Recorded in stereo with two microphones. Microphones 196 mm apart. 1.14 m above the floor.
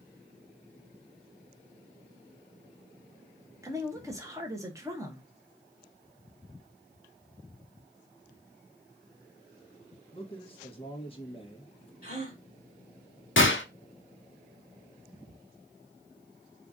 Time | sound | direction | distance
3.6 | a woman speaking | 15° right (ahead or behind) | 1.4 m
10.1 | a man speaking | 30° left (ahead or behind) | 1.4 m
12.0 | a gasp | 50° left (ahead or behind) | 2 m
13.4 | a gunshot | 85° left | 0.8 m